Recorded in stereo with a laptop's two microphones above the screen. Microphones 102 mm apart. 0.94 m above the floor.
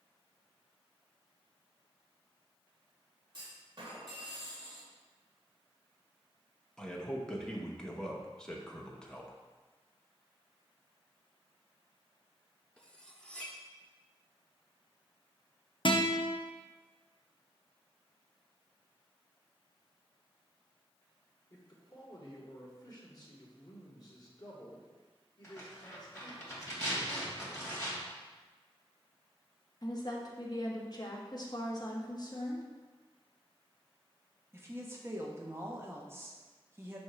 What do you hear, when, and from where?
3.3 s a clunk: 45° right (ahead or behind), 1.6 m
6.8 s a man speaking: 5° left (ahead or behind), 0.8 m
12.8 s cutlery clinking: 10° left (ahead or behind), 0.9 m
15.8 s a guitar: 55° left (ahead or behind), 0.5 m
21.5 s a man speaking: 40° left (ahead or behind), 2 m
25.4 s tearing paper: 30° left (ahead or behind), 2 m
29.8 s a woman speaking: 40° left (ahead or behind), 1.3 m
34.5 s a woman speaking: 25° right (ahead or behind), 0.8 m